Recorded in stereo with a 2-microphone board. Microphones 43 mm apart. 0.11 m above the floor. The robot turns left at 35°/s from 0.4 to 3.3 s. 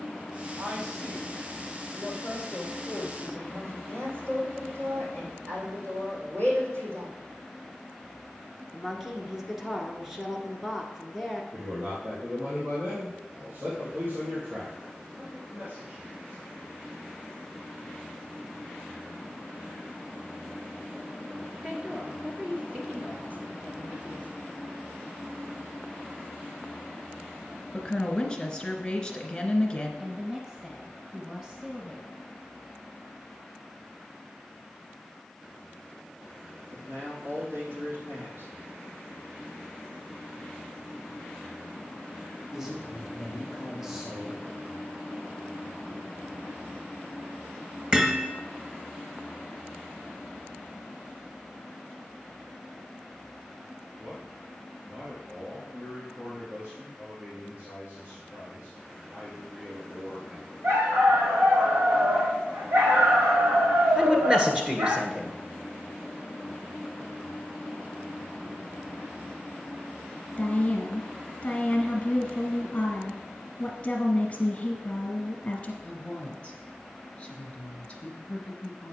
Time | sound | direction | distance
0.6 | a woman speaking | 95° right | 4 m
3.5 | a woman speaking | 65° right (ahead or behind) | 4 m
8.7 | a woman speaking | 5° right (ahead or behind) | 1.2 m
11.5 | a man speaking | 50° right (ahead or behind) | 3.5 m
15.2 | a man speaking | 35° right (ahead or behind) | 3 m
21.6 | a woman speaking | 40° right (ahead or behind) | 1.6 m
27.7 | a woman speaking | 20° left (ahead or behind) | 1.1 m
30.0 | a woman speaking | 15° right (ahead or behind) | 1.5 m
36.7 | a man speaking | 60° right (ahead or behind) | 3 m
42.5 | a man speaking | 5° right (ahead or behind) | 3.5 m
47.9 | hammering | 20° right (ahead or behind) | 1.7 m
54.0 | a man speaking | 30° right (ahead or behind) | 2.5 m
60.6 | a dog barking | 75° right (ahead or behind) | 2 m
64.0 | a man speaking | 25° right (ahead or behind) | 1.4 m
70.4 | a woman speaking | 20° left (ahead or behind) | 1.2 m
75.8 | a woman speaking | 25° left (ahead or behind) | 1.9 m